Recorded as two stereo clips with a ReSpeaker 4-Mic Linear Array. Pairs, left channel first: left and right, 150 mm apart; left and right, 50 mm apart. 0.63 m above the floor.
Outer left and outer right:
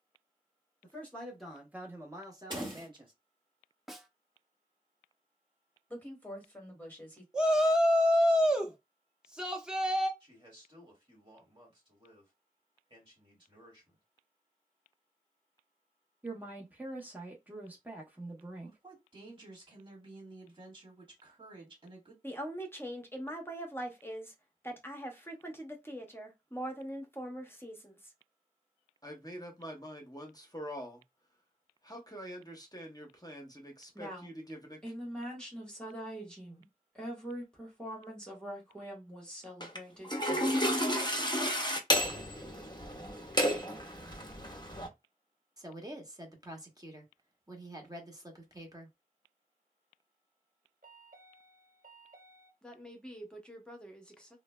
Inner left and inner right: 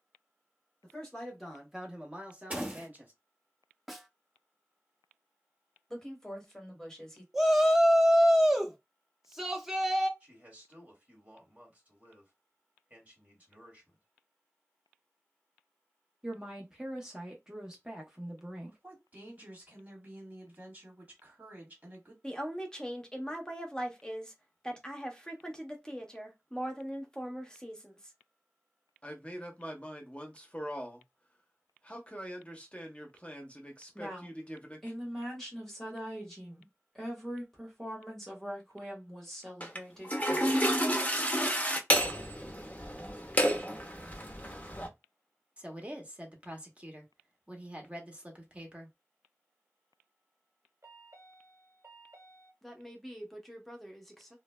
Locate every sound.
0.8 s a man speaking: 15° left (ahead or behind), 0.8 m; by 3.1 s 35° right (ahead or behind), 1.2 m
2.5 s a door slam: 30° right (ahead or behind), 1.1 m
3.9 s a snare drum: centre (ahead or behind), 0.6 m
5.9 s a woman speaking: 10° left (ahead or behind), 0.9 m
7.3 s a shout: 5° right (ahead or behind), 0.6 m
10.2 s a man speaking: 35° right (ahead or behind), 1.3 m
16.2 s a woman speaking: 10° right (ahead or behind), 0.6 m
18.7 s a woman speaking: 35° right (ahead or behind), 1.7 m
22.2 s a woman speaking: 15° left (ahead or behind), 0.6 m
29.0 s a man speaking: 25° left (ahead or behind), 0.7 m
34.0 s a woman speaking: 5° left (ahead or behind), 1.2 m
39.6 s a toilet flushing: 30° left (ahead or behind), 0.5 m
41.9 s hammering: 30° left (ahead or behind), 0.6 m
45.6 s a woman speaking: 25° right (ahead or behind), 0.7 m
50.8 s a chime: 65° right (ahead or behind), 1.0 m
52.6 s a woman speaking: 5° left (ahead or behind), 0.7 m